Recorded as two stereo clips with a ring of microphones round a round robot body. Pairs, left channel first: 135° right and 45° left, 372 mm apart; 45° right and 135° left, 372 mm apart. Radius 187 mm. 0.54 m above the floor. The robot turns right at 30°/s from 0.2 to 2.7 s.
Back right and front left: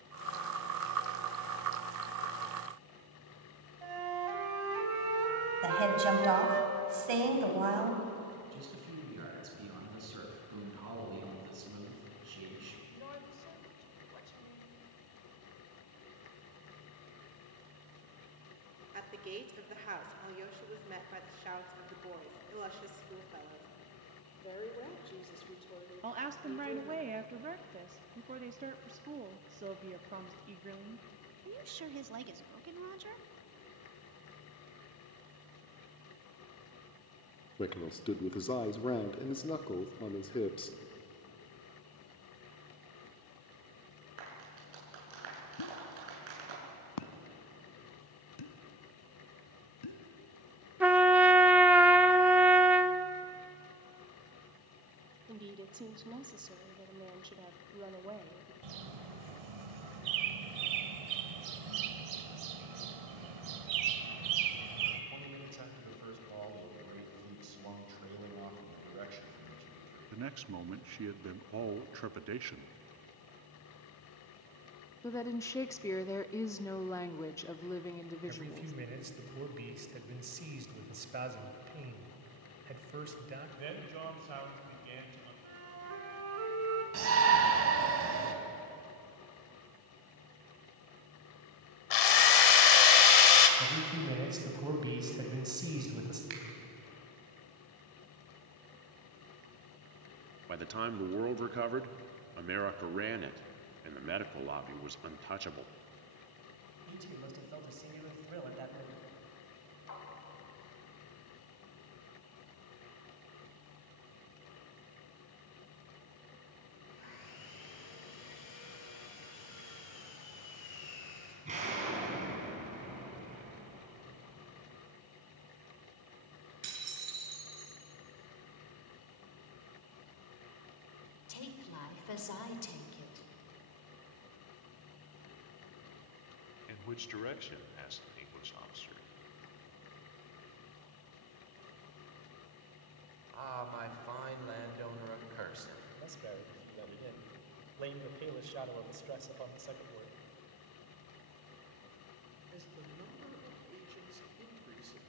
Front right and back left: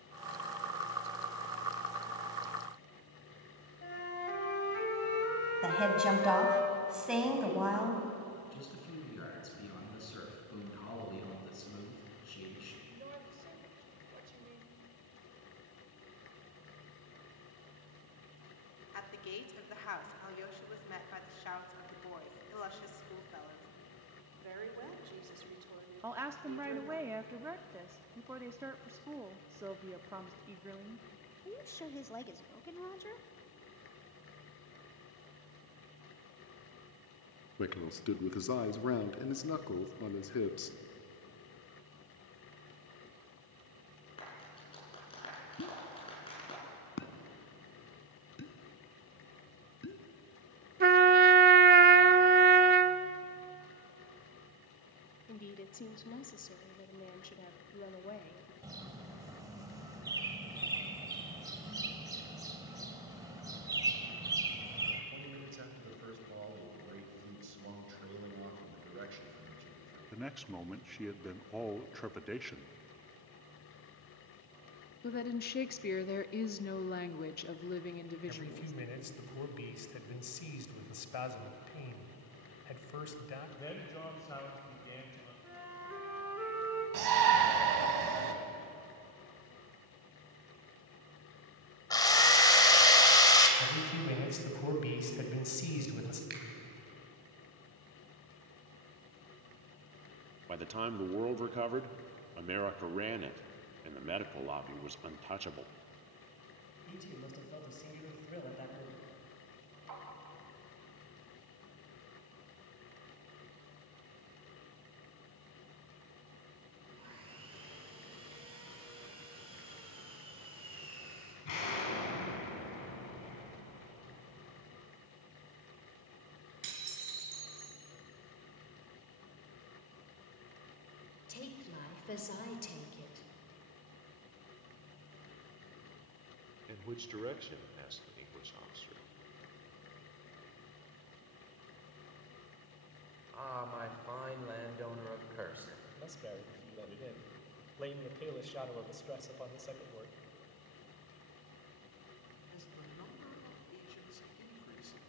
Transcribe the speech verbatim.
The head jumped off, saying the while, Just a few yards beyond, the surf boomed hollowly onto the smooth, shady shore. Not so much of what you mean. At the gate of the house, Alyosha was met by the shouts of the boys, the luscious schoolfellows. Very well, Jesus retorted. I'll ask them right away after breakfast, before they start for school, Sylvia promised eagerly. Are you sure his leg is broken, Roger? Nicholas stood with his eyes round and his knuckles on his hips. Indeed, it seems necessary that a man should have run away. Twenty minutes after the first ball, the great fleet swung trailing off in the direction from which he had returned. The next moment, she had been all trepidation. But that in Shakespeare there is no language of living individuals. Every few minutes, the poor beast had been seized with a spasm of pain. At first, that... Then John Sands began to... Every few minutes, the poor beast had been seized with its... By the time the world recovered, America ran it, and the medical lobby was untouchable. You two must have felt a singular thrill at that moment. Take life as I take it. In which direction? Asked the English officer. Ah, my fine landowner of Cursive. Less better if you let it in, laying the palest shadow of distress upon the second word. Is the number of agents increasing?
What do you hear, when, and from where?
3.8 s a flute: 20° left, 3.5 m
5.6 s a woman speaking: 45° left, 4 m
8.5 s a man speaking: 5° left, 6 m
12.9 s a woman speaking: 160° right, 2.5 m
18.9 s a woman speaking: 20° right, 1.6 m
24.4 s a woman speaking: 150° left, 2 m
26.0 s a woman speaking: 65° left, 0.7 m
31.4 s a woman speaking: 35° left, 0.8 m
37.6 s a man speaking: 65° right, 0.9 m
44.2 s a clap: 30° left, 6 m
45.6 s a pop: 105° right, 1.3 m
50.8 s a trumpet: 125° left, 0.5 m
55.3 s a woman speaking: 15° right, 0.9 m
58.6 s a bird: 55° left, 1.6 m
65.1 s a man speaking: 80° left, 3 m
70.1 s a man speaking: 45° left, 0.7 m
75.0 s a woman speaking: 65° right, 0.6 m
78.3 s a man speaking: 20° right, 2 m
83.6 s a man speaking: 35° left, 2.5 m
85.4 s a flute: 50° left, 3 m
86.9 s a shout: 100° left, 3.5 m
91.9 s a drill: 125° right, 2.5 m
93.6 s a man speaking: 35° right, 4 m
96.3 s a finger snap: 70° left, 4 m
100.5 s a man speaking: 75° left, 0.8 m
106.9 s a man speaking: 25° left, 3.5 m
109.9 s tapping: 175° left, 3 m
116.9 s sawing: 150° right, 4.5 m
121.5 s an explosion: 25° right, 5.5 m
126.6 s dishes clattering: 95° left, 5 m
131.3 s a woman speaking: 110° right, 2 m
136.7 s a man speaking: 150° right, 1.1 m
143.3 s a man speaking: 50° left, 2 m
146.0 s a man speaking: 45° left, 2 m
152.5 s a man speaking: 15° right, 2 m